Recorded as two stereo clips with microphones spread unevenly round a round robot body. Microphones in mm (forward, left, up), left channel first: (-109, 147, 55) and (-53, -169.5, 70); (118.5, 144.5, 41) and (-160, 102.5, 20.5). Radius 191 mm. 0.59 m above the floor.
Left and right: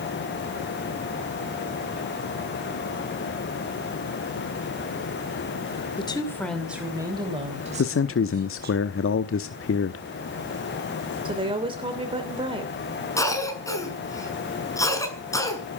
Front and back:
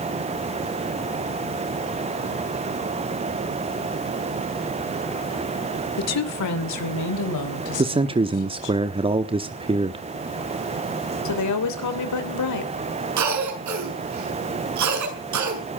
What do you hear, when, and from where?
6.0 s a woman speaking: 30° left, 2.5 m; by 8.8 s 20° right, 5 m
7.8 s a man speaking: 125° left, 1.1 m
11.2 s a woman speaking: 5° right, 3 m
13.2 s a cough: straight behind, 6.5 m